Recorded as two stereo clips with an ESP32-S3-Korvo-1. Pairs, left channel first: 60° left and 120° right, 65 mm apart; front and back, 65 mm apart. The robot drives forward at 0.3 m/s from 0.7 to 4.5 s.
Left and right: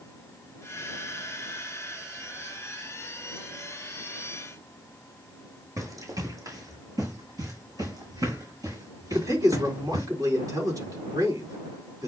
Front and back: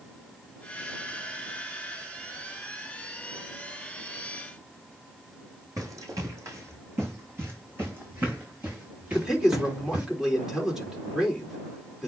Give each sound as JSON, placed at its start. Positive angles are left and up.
{"t": 5.8, "sound": "running footsteps", "azimuth_deg": -150, "distance_m": 4.0}
{"t": 9.1, "sound": "a man speaking", "azimuth_deg": -100, "distance_m": 3.5}